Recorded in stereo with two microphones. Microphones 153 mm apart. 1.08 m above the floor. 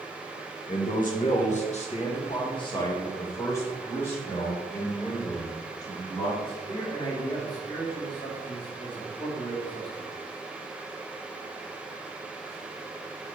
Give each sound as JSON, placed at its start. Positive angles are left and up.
{"t": 0.7, "sound": "a man speaking", "side_deg": 65, "distance_m": 1.0}
{"t": 6.4, "sound": "a man speaking", "side_deg": 35, "distance_m": 1.7}